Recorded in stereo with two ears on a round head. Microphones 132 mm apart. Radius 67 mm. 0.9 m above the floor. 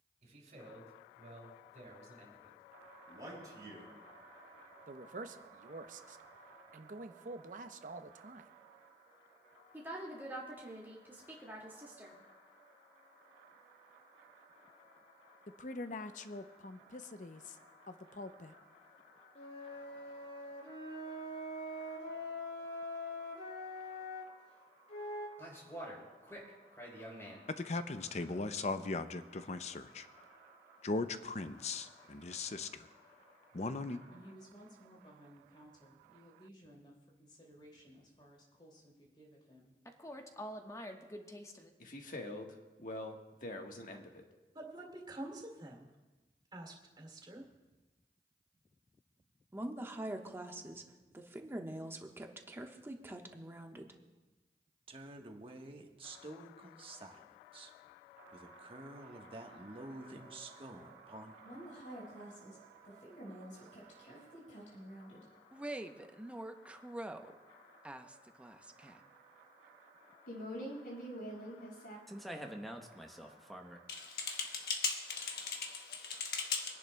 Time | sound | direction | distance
0.2 | a man speaking | 50° right (ahead or behind) | 5.5 m
3.1 | a man speaking | 25° right (ahead or behind) | 6 m
4.9 | a man speaking | 55° right (ahead or behind) | 0.7 m
9.7 | a woman speaking | 15° right (ahead or behind) | 2 m
15.5 | a woman speaking | 55° left (ahead or behind) | 0.7 m
19.4 | a flute | 50° left (ahead or behind) | 4 m
25.4 | a man speaking | 15° left (ahead or behind) | 4 m
27.5 | a man speaking | 45° left (ahead or behind) | 0.6 m
34.1 | a woman speaking | 30° left (ahead or behind) | 3.5 m
39.9 | a woman speaking | 20° left (ahead or behind) | 1.1 m
41.8 | a man speaking | 60° left (ahead or behind) | 1.4 m
44.5 | a woman speaking | 30° right (ahead or behind) | 3 m
49.5 | a woman speaking | 15° right (ahead or behind) | 1.0 m
54.9 | a woman speaking | 35° right (ahead or behind) | 1.3 m
61.4 | a woman speaking | 50° left (ahead or behind) | 5 m
65.5 | a woman speaking | 5° right (ahead or behind) | 0.7 m
70.3 | a woman speaking | 75° left (ahead or behind) | 5 m
72.1 | a man speaking | centre (ahead or behind) | 0.9 m
73.9 | typing on a keyboard | 70° left (ahead or behind) | 1.3 m